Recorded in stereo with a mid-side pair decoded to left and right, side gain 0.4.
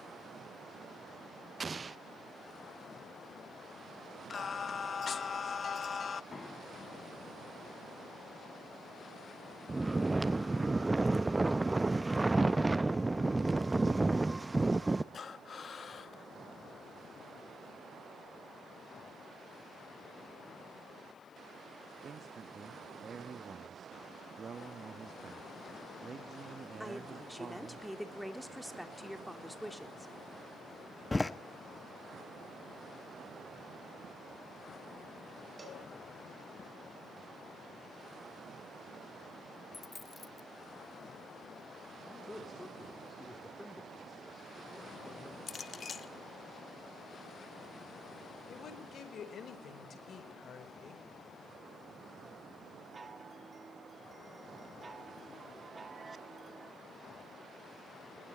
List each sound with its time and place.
1.6 s an explosion: 35° right, 0.6 m
4.3 s singing: 45° left, 0.8 m
6.3 s a piano: 35° left, 4 m
9.7 s snoring: 20° right, 0.7 m
15.1 s breathing: 50° left, 0.9 m
22.0 s a man speaking: 45° right, 1.5 m
26.8 s a woman speaking: straight ahead, 3.5 m
31.1 s a door slam: 20° left, 1.1 m
35.6 s a cowbell: 30° right, 5 m
39.7 s a dropped coin: 35° left, 1.3 m
42.1 s a man speaking: 20° left, 4 m
45.5 s a clink: 50° left, 1.2 m
48.5 s a woman speaking: 60° left, 4.5 m
52.9 s a chime: 30° right, 1.9 m